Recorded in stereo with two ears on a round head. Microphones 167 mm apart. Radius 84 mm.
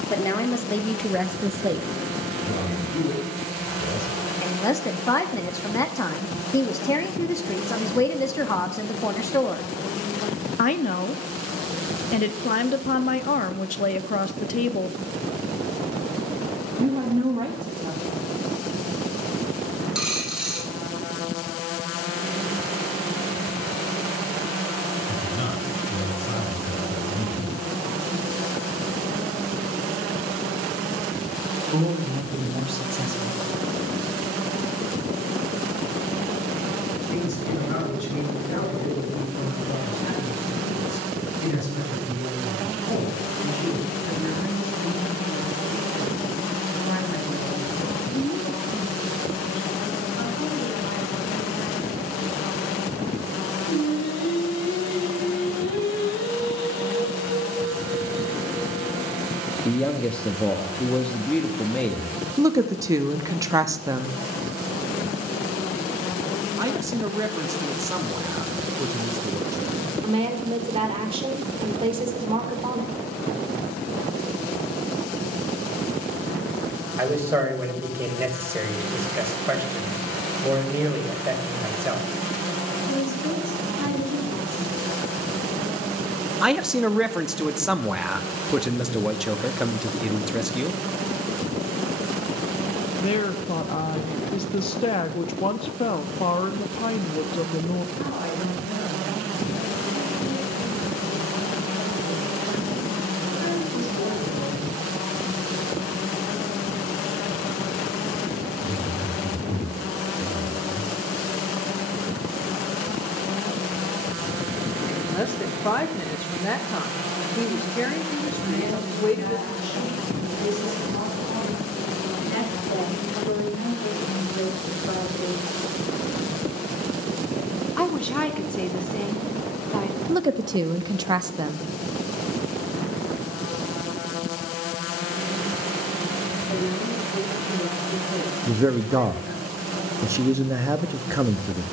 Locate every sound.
0.1 s a woman speaking: 20° left (ahead or behind), 1.8 m; by 2.3 s 35° right (ahead or behind), 1.3 m
2.4 s a man speaking: 85° left, 9 m
4.4 s a woman speaking: 15° left (ahead or behind), 1.2 m
10.6 s a woman speaking: 45° left (ahead or behind), 0.7 m
16.8 s a woman speaking: 30° right (ahead or behind), 1.1 m
19.9 s a dropped coin: 5° right (ahead or behind), 3 m
25.1 s a man speaking: 35° left (ahead or behind), 5 m
31.7 s a man speaking: 30° right (ahead or behind), 1.5 m
37.1 s a man speaking: 50° left (ahead or behind), 6 m
44.0 s a woman speaking: 60° left (ahead or behind), 3.5 m
48.1 s a woman speaking: 75° left (ahead or behind), 3.5 m
53.6 s singing: 65° left (ahead or behind), 5 m
59.6 s a man speaking: 5° left (ahead or behind), 0.9 m
62.4 s a woman speaking: 20° right (ahead or behind), 0.8 m
66.6 s a man speaking: 20° right (ahead or behind), 1.0 m
70.0 s a woman speaking: 35° right (ahead or behind), 2.5 m
77.0 s a man speaking: 15° right (ahead or behind), 2.5 m
82.9 s a woman speaking: 75° left (ahead or behind), 7 m
86.4 s a man speaking: 5° right (ahead or behind), 0.7 m
93.0 s a woman speaking: 30° left (ahead or behind), 0.6 m
97.9 s a woman speaking: 80° left, 8.5 m
103.4 s a woman speaking: 85° left, 7.5 m
108.6 s a man speaking: 5° right (ahead or behind), 3.5 m
114.9 s a woman speaking: 10° left (ahead or behind), 1.4 m
118.4 s a woman speaking: 75° left (ahead or behind), 5 m
122.2 s a woman speaking: 85° left, 8 m
127.8 s a woman speaking: 5° left (ahead or behind), 1.2 m
130.1 s a woman speaking: 25° right (ahead or behind), 0.6 m
136.5 s a woman speaking: 85° left, 7.5 m
138.5 s a man speaking: 15° right (ahead or behind), 0.6 m